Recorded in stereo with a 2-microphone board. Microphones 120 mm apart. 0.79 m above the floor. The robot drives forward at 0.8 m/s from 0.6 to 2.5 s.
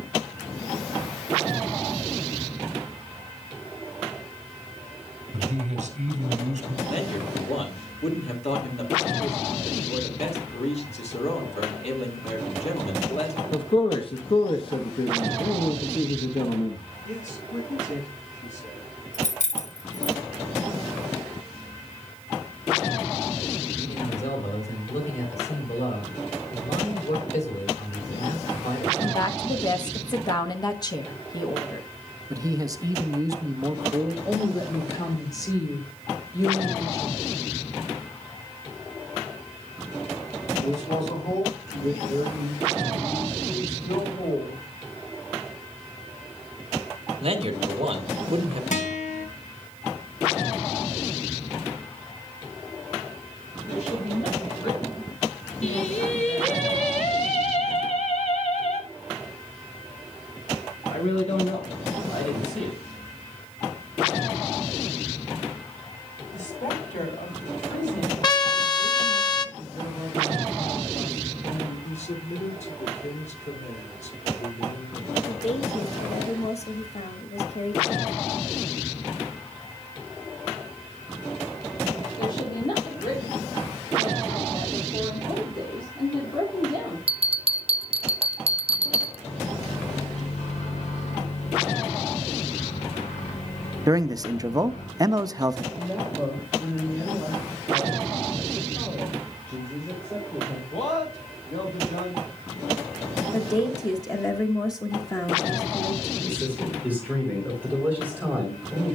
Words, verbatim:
He has even used Commander, for one, wouldn't have thought him the best or the best Parisian cicerone for an ailing American gentleman to last. Of course, of course, said the prisoner. Everyone can see he's a gentleman. Yes, what is it? She said. On his elbows and looking at the scene below, his mind worked busily on these vast fighters. And back to the desk and sit down in that chair, he ordered. But he has even used me more cold. Only let me come and see you. You and this was a hole, Victor. It's no hole. Lanyard, for one, wouldn't have... There should be nothing written. I really don't know. I didn't see it. The specter of the prison. And he submitted to the king's commands. The daintiest of every morsel he found was carried to him. There should be nothing written. I had that before in old days and had broken down. During this interval, M O's health... What? The daintiest of every morsel he found was carried to him. His dreaming of the delicious time.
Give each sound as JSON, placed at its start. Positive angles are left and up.
{"t": 5.3, "sound": "a man speaking", "side_deg": -70, "distance_m": 2.0}
{"t": 6.9, "sound": "a man speaking", "side_deg": 60, "distance_m": 2.0}
{"t": 13.5, "sound": "a man speaking", "side_deg": 50, "distance_m": 0.9}
{"t": 17.0, "sound": "a man speaking", "side_deg": 85, "distance_m": 7.0}
{"t": 19.1, "sound": "keys jangling", "side_deg": 75, "distance_m": 0.6}
{"t": 23.8, "sound": "a man speaking", "side_deg": 70, "distance_m": 3.5}
{"t": 29.0, "sound": "a woman speaking", "side_deg": 35, "distance_m": 1.0}
{"t": 32.3, "sound": "a man speaking", "side_deg": -30, "distance_m": 0.8}
{"t": 34.2, "sound": "a woman speaking", "side_deg": 30, "distance_m": 3.0}
{"t": 40.6, "sound": "a man speaking", "side_deg": 75, "distance_m": 6.5}
{"t": 47.2, "sound": "a man speaking", "side_deg": -50, "distance_m": 1.9}
{"t": 48.7, "sound": "a guitar", "side_deg": 85, "distance_m": 1.4}
{"t": 53.7, "sound": "a woman speaking", "side_deg": 70, "distance_m": 5.5}
{"t": 55.6, "sound": "singing", "side_deg": 65, "distance_m": 1.7}
{"t": 60.9, "sound": "a man speaking", "side_deg": 70, "distance_m": 4.5}
{"t": 66.3, "sound": "a woman speaking", "side_deg": 85, "distance_m": 3.5}
{"t": 68.2, "sound": "a trumpet", "side_deg": 35, "distance_m": 1.1}
{"t": 69.5, "sound": "a woman speaking", "side_deg": 80, "distance_m": 4.5}
{"t": 71.8, "sound": "a man speaking", "side_deg": 70, "distance_m": 2.5}
{"t": 75.3, "sound": "a woman speaking", "side_deg": 65, "distance_m": 1.2}
{"t": 82.2, "sound": "a woman speaking", "side_deg": 40, "distance_m": 2.5}
{"t": 87.1, "sound": "a bell", "side_deg": -55, "distance_m": 0.6}
{"t": 89.2, "sound": "a microwave", "side_deg": 75, "distance_m": 2.5}
{"t": 93.9, "sound": "a man speaking", "side_deg": -30, "distance_m": 0.5}
{"t": 95.7, "sound": "a woman speaking", "side_deg": 15, "distance_m": 2.5}
{"t": 100.7, "sound": "a man speaking", "side_deg": 65, "distance_m": 5.5}
{"t": 103.3, "sound": "a woman speaking", "side_deg": 30, "distance_m": 1.0}
{"t": 106.2, "sound": "a man speaking", "side_deg": 10, "distance_m": 4.0}